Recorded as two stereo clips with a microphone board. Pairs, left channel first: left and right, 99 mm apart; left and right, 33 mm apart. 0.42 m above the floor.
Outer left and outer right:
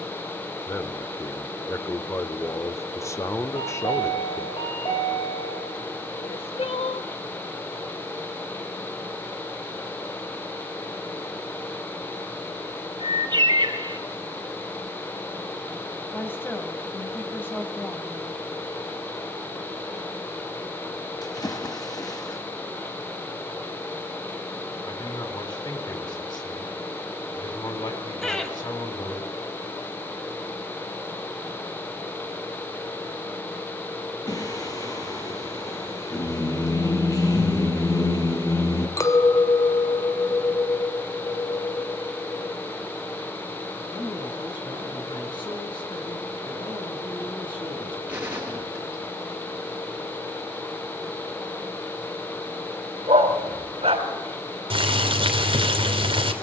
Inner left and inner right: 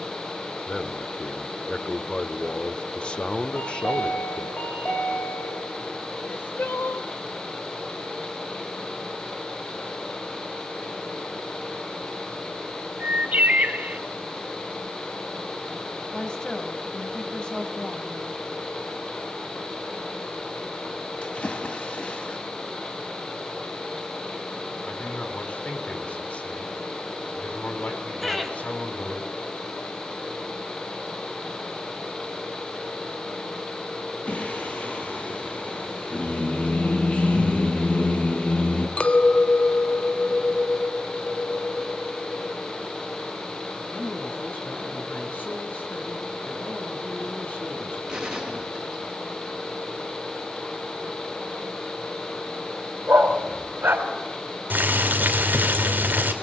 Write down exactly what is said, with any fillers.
Then there came, echoed by the walls, the sound of shouting from Lie still and keep yourself warm. I do not want to think they will succeed. It is more likely that someone will.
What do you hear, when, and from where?
0.7 s a man speaking: 30° left (ahead or behind), 0.9 m
3.5 s a chime: 80° left, 6 m
6.2 s crying: 70° left (ahead or behind), 0.7 m
13.0 s a bird: 45° right (ahead or behind), 1.5 m
16.1 s a woman speaking: 20° left (ahead or behind), 3 m
21.2 s a splash: 40° left (ahead or behind), 1.8 m
24.8 s a man speaking: 45° left (ahead or behind), 3.5 m
28.2 s laughter: 5° left (ahead or behind), 2 m
34.3 s singing: 40° left (ahead or behind), 2.5 m
39.0 s a clink: 35° left (ahead or behind), 0.6 m
43.9 s a woman speaking: 55° left (ahead or behind), 4 m
48.1 s a gunshot: 15° right (ahead or behind), 4.5 m
53.1 s a dog barking: 85° right, 2.5 m
54.7 s boiling: 60° right (ahead or behind), 2.5 m